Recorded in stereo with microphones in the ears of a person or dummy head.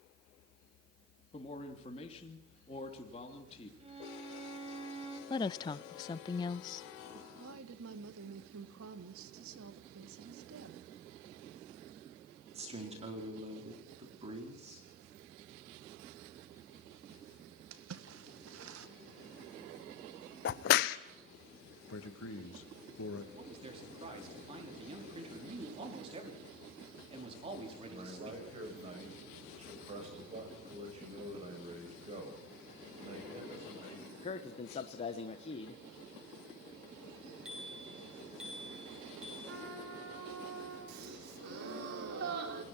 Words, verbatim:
For more information or to volunteer. Let us talk of something else. Why did my mother make him promise to sell the place instead? Strange odor of the breeze. Great degrees. Laura. What was their surprise to find that the young printer knew almost everything and was always ready to speak. My right here tonight, she'll press the button to let you know that I'm ready to go. Kirk has been subsidizing Rakid.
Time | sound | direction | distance
1.3 | a man speaking | 35° left (ahead or behind) | 3 m
3.8 | a violin | 30° right (ahead or behind) | 2.5 m
5.3 | a woman speaking | 25° left (ahead or behind) | 0.5 m
7.1 | a woman speaking | 80° right | 2 m
12.5 | a man speaking | 35° right (ahead or behind) | 4.5 m
17.7 | a splash | 80° right | 1.9 m
20.4 | a crack | 55° left (ahead or behind) | 0.8 m
21.9 | a man speaking | 85° left | 3 m
23.3 | a man speaking | 30° right (ahead or behind) | 5 m
27.9 | a man speaking | 35° right (ahead or behind) | 7 m
34.1 | a man speaking | 35° left (ahead or behind) | 1.1 m
37.5 | a bicycle bell | centre (ahead or behind) | 8.5 m
39.5 | a trumpet | 75° right (ahead or behind) | 8.5 m
40.9 | a gasp | 65° right (ahead or behind) | 3 m